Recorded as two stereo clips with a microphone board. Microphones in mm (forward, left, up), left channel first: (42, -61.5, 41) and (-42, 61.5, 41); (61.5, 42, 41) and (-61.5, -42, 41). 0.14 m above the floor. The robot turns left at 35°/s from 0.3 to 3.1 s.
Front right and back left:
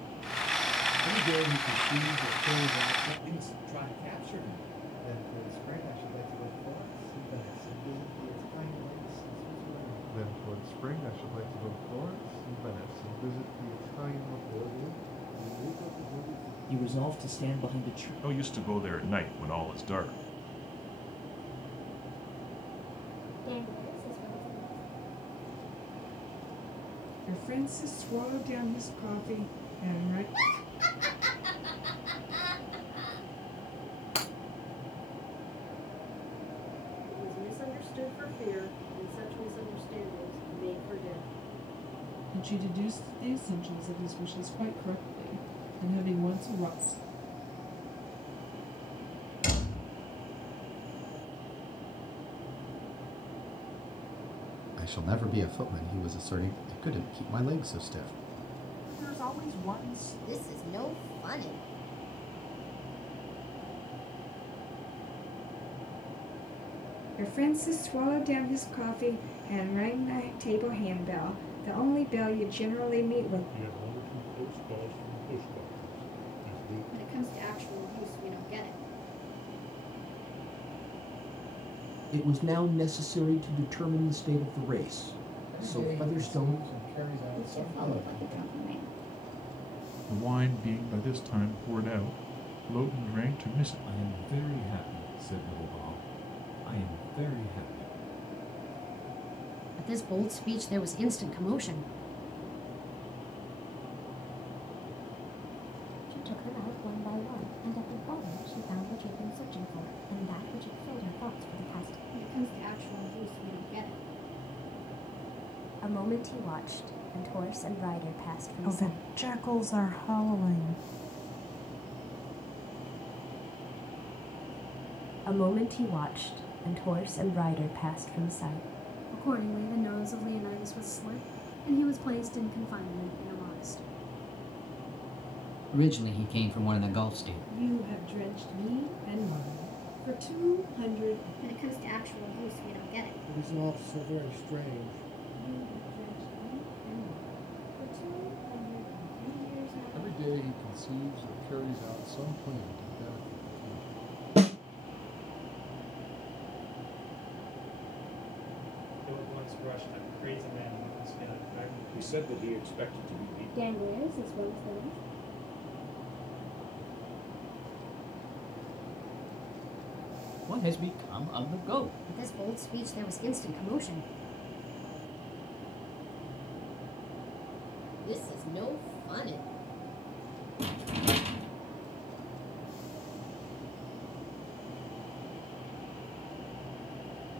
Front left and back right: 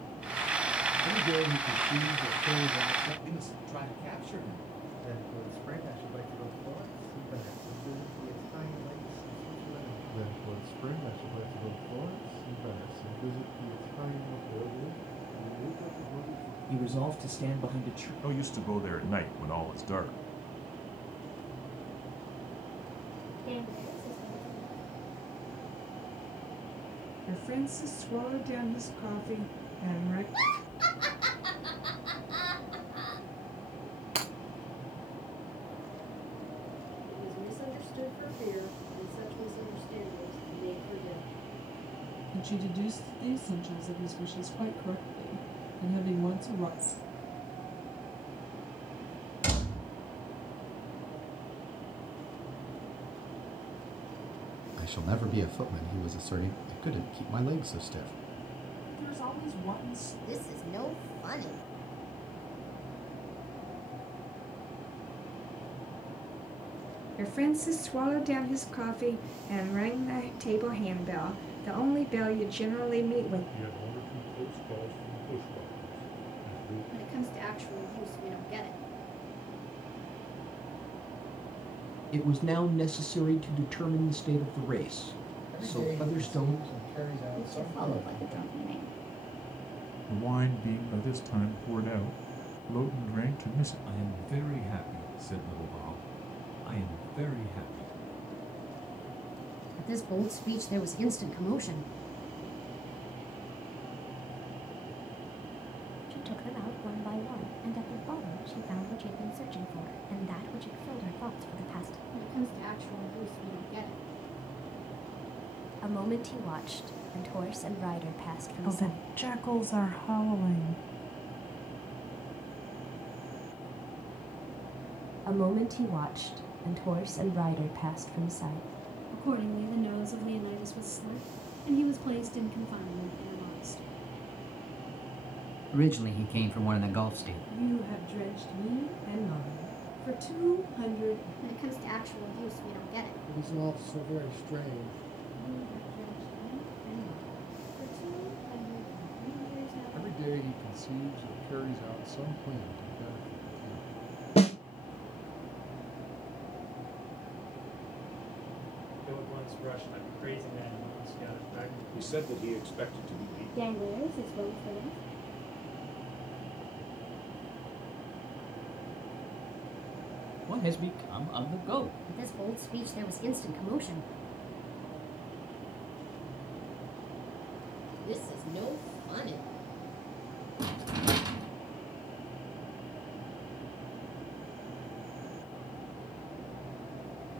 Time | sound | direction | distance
1.1 | a man speaking | 175° left | 4.5 m
3.2 | a man speaking | 130° left | 5.5 m
5.0 | a man speaking | 70° right | 4 m
10.1 | a man speaking | 160° right | 1.2 m
14.5 | a man speaking | 165° left | 3.5 m
16.7 | a man speaking | 75° right | 3 m
18.2 | a man speaking | 15° left | 1.1 m
23.4 | a woman speaking | 110° right | 3.5 m
27.3 | a woman speaking | 145° left | 4 m
30.3 | a giggle | 20° right | 1.9 m
34.1 | breaking glass | 100° right | 2.5 m
37.1 | a woman speaking | 160° right | 3 m
42.3 | a woman speaking | 150° left | 5 m
46.8 | a bird | 70° left | 0.9 m
49.4 | a door slam | 45° right | 3 m
54.8 | a man speaking | 170° left | 1.4 m
58.9 | a woman speaking | 20° left | 1.7 m
60.2 | a woman speaking | 15° right | 1.2 m
67.2 | a woman speaking | 60° right | 2.5 m
73.5 | a man speaking | 110° left | 3.5 m
76.9 | a woman speaking | 125° left | 4.5 m
82.1 | a man speaking | 110° left | 1.1 m
85.5 | a man speaking | 135° left | 6.5 m
87.3 | a woman speaking | 120° left | 5.5 m
90.1 | a man speaking | 55° left | 1.2 m
93.9 | a man speaking | 55° right | 1.6 m
99.8 | a woman speaking | 35° left | 1.1 m
106.1 | a woman speaking | 60° right | 1.1 m
112.1 | a woman speaking | 150° left | 5 m
115.8 | a woman speaking | 55° right | 1.0 m
118.6 | a woman speaking | 20° right | 1.0 m
125.3 | a woman speaking | 115° right | 1.1 m
129.1 | a woman speaking | 115° right | 1.8 m
135.7 | a man speaking | 35° right | 1.7 m
137.5 | a woman speaking | 110° left | 5.5 m
141.4 | a woman speaking | 30° right | 3 m
143.3 | a man speaking | 155° left | 3 m
145.4 | a woman speaking | 135° left | 4 m
149.9 | a man speaking | 165° left | 1.3 m
154.4 | a snare drum | 80° left | 0.9 m
159.1 | a man speaking | 135° left | 6.5 m
161.9 | a man speaking | 125° left | 5.5 m
163.6 | a woman speaking | 135° left | 6 m
170.5 | a man speaking | 170° left | 1.3 m
172.1 | a woman speaking | 90° right | 1.0 m
178.0 | a woman speaking | 105° right | 2.5 m
180.6 | a rattle | 160° left | 1.7 m